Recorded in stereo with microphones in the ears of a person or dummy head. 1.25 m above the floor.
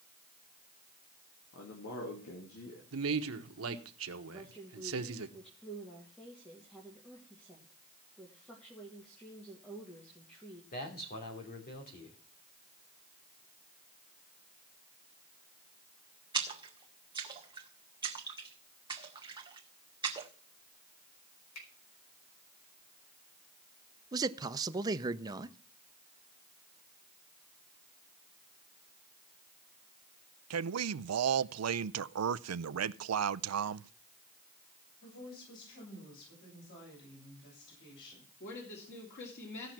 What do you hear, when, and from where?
1.5 s a man speaking: 80° left, 2.5 m
2.9 s a man speaking: 70° right (ahead or behind), 1.3 m
4.3 s a woman speaking: 5° left (ahead or behind), 2 m
10.7 s a man speaking: 45° left (ahead or behind), 3 m
16.3 s a splash: 25° right (ahead or behind), 1.4 m
21.6 s a finger snap: 80° left, 5 m
24.1 s a man speaking: 20° right (ahead or behind), 0.6 m
30.5 s a man speaking: 80° right, 0.5 m
35.0 s a woman speaking: 70° left (ahead or behind), 7.5 m
38.4 s a man speaking: 60° left (ahead or behind), 3 m